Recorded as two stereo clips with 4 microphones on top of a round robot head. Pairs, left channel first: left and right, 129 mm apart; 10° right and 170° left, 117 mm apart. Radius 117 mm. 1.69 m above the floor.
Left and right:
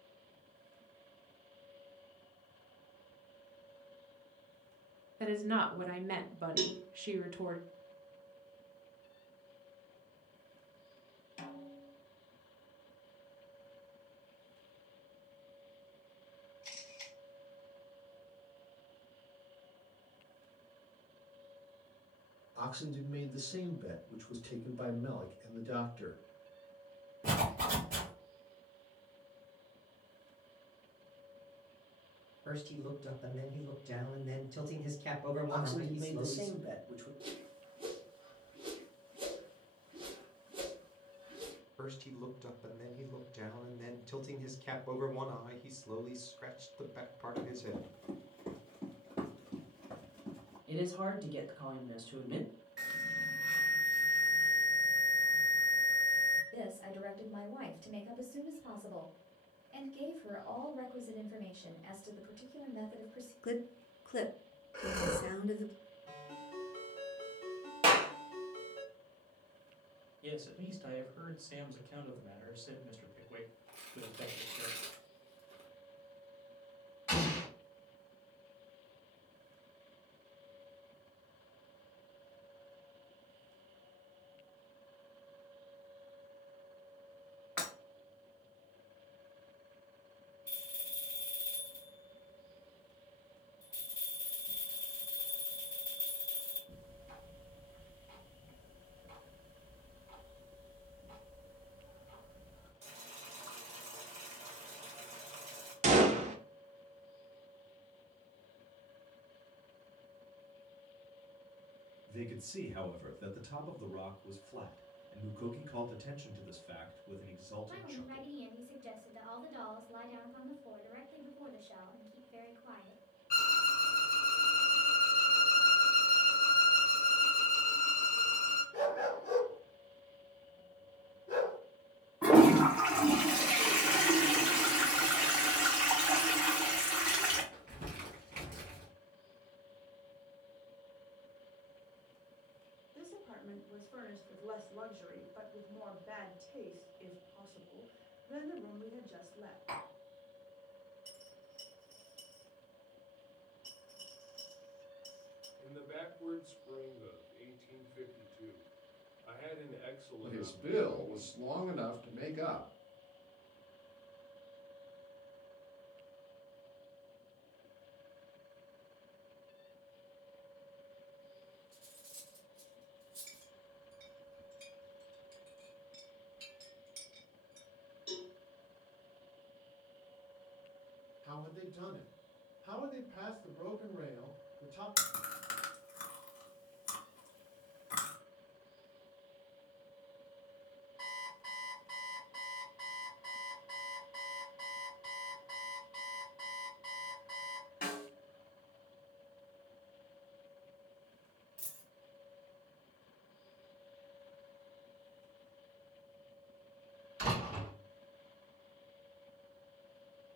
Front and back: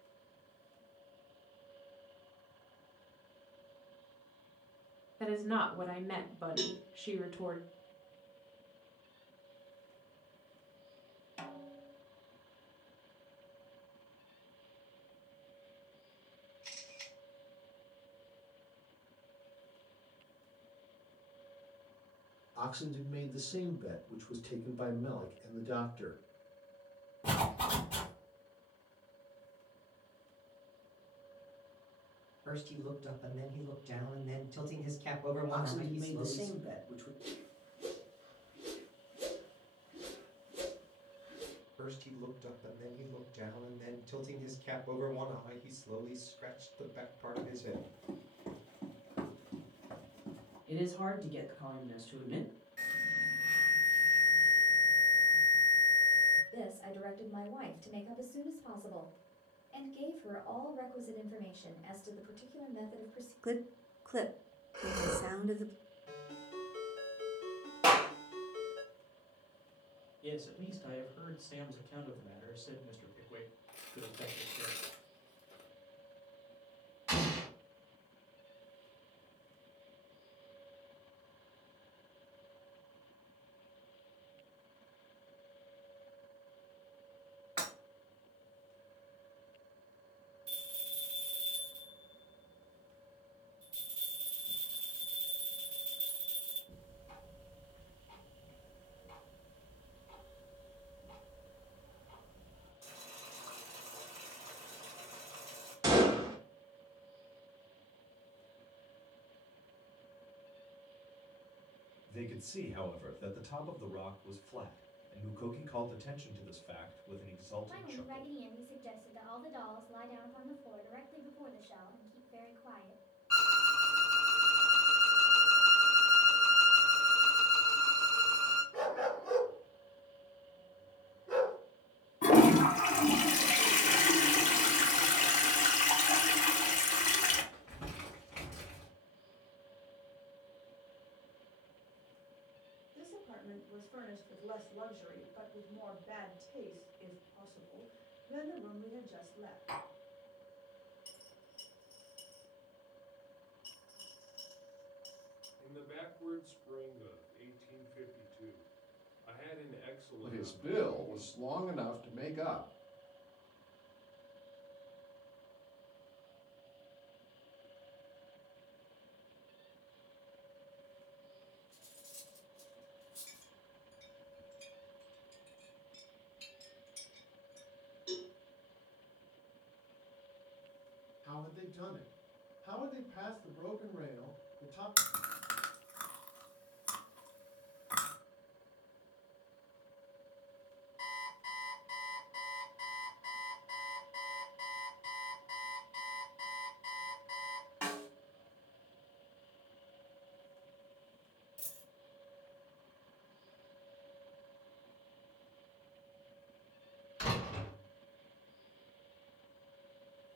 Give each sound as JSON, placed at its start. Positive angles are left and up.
{"t": 5.2, "sound": "a woman speaking", "azimuth_deg": -100, "distance_m": 0.6}
{"t": 6.6, "sound": "a cowbell", "azimuth_deg": -105, "distance_m": 0.5}
{"t": 11.4, "sound": "a snare drum", "azimuth_deg": 70, "distance_m": 0.7}
{"t": 16.6, "sound": "a camera shutter", "azimuth_deg": 55, "distance_m": 1.4}
{"t": 22.6, "sound": "a man speaking", "azimuth_deg": -50, "distance_m": 1.8}
{"t": 27.2, "sound": "a zipper", "azimuth_deg": -65, "distance_m": 1.5}
{"t": 32.5, "sound": "a man speaking", "azimuth_deg": -105, "distance_m": 1.5}
{"t": 35.5, "sound": "a man speaking", "azimuth_deg": -105, "distance_m": 1.0}
{"t": 37.2, "sound": "a whoosh", "azimuth_deg": -140, "distance_m": 0.8}
{"t": 41.8, "sound": "a man speaking", "azimuth_deg": 175, "distance_m": 1.1}
{"t": 47.4, "sound": "running footsteps", "azimuth_deg": -85, "distance_m": 2.0}
{"t": 50.7, "sound": "a woman speaking", "azimuth_deg": -145, "distance_m": 0.9}
{"t": 52.8, "sound": "an alarm", "azimuth_deg": -175, "distance_m": 1.0}
{"t": 56.5, "sound": "a woman speaking", "azimuth_deg": -55, "distance_m": 1.0}
{"t": 63.4, "sound": "a woman speaking", "azimuth_deg": 100, "distance_m": 0.6}
{"t": 64.7, "sound": "breathing", "azimuth_deg": 150, "distance_m": 1.0}
{"t": 66.1, "sound": "a ringtone", "azimuth_deg": -45, "distance_m": 1.9}
{"t": 67.8, "sound": "a clap", "azimuth_deg": -125, "distance_m": 0.6}
{"t": 70.2, "sound": "a man speaking", "azimuth_deg": -75, "distance_m": 1.0}
{"t": 73.7, "sound": "tearing paper", "azimuth_deg": -40, "distance_m": 0.6}
{"t": 77.1, "sound": "an explosion", "azimuth_deg": 130, "distance_m": 1.3}
{"t": 87.6, "sound": "breaking glass", "azimuth_deg": 165, "distance_m": 1.3}
{"t": 90.5, "sound": "a bell", "azimuth_deg": -150, "distance_m": 1.3}
{"t": 96.7, "sound": "ticking", "azimuth_deg": -70, "distance_m": 1.0}
{"t": 102.8, "sound": "boiling", "azimuth_deg": -115, "distance_m": 1.2}
{"t": 105.8, "sound": "a gunshot", "azimuth_deg": -125, "distance_m": 0.6}
{"t": 112.1, "sound": "a man speaking", "azimuth_deg": -85, "distance_m": 1.9}
{"t": 117.7, "sound": "a woman speaking", "azimuth_deg": -115, "distance_m": 1.0}
{"t": 123.3, "sound": "a violin", "azimuth_deg": 75, "distance_m": 0.8}
{"t": 128.7, "sound": "a dog barking", "azimuth_deg": 80, "distance_m": 1.5}
{"t": 132.2, "sound": "a toilet flushing", "azimuth_deg": -10, "distance_m": 0.6}
{"t": 137.5, "sound": "crumpling", "azimuth_deg": -95, "distance_m": 1.6}
{"t": 142.9, "sound": "a woman speaking", "azimuth_deg": -170, "distance_m": 1.0}
{"t": 149.7, "sound": "tapping", "azimuth_deg": -40, "distance_m": 2.0}
{"t": 151.1, "sound": "a dropped coin", "azimuth_deg": -60, "distance_m": 1.6}
{"t": 155.6, "sound": "a man speaking", "azimuth_deg": -75, "distance_m": 2.0}
{"t": 160.2, "sound": "a man speaking", "azimuth_deg": -95, "distance_m": 0.8}
{"t": 171.7, "sound": "cutlery clinking", "azimuth_deg": -85, "distance_m": 1.3}
{"t": 173.3, "sound": "a clink", "azimuth_deg": -85, "distance_m": 1.9}
{"t": 178.1, "sound": "a cowbell", "azimuth_deg": -110, "distance_m": 1.1}
{"t": 181.2, "sound": "a man speaking", "azimuth_deg": -75, "distance_m": 1.5}
{"t": 185.0, "sound": "chewing", "azimuth_deg": 70, "distance_m": 0.6}
{"t": 191.0, "sound": "an alarm clock", "azimuth_deg": -25, "distance_m": 1.5}
{"t": 197.8, "sound": "a snare drum", "azimuth_deg": 65, "distance_m": 1.0}
{"t": 201.6, "sound": "a dropped coin", "azimuth_deg": -30, "distance_m": 1.8}
{"t": 207.2, "sound": "a door slam", "azimuth_deg": -70, "distance_m": 1.4}